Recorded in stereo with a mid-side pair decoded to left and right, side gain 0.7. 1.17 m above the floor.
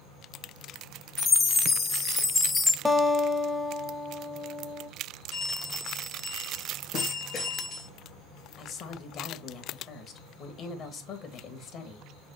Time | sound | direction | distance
1.2 | a chime | 30° left | 1.2 m
2.9 | a guitar | 15° left | 0.7 m
5.3 | a bell | 45° left | 2 m
8.6 | a woman speaking | 50° left | 1.3 m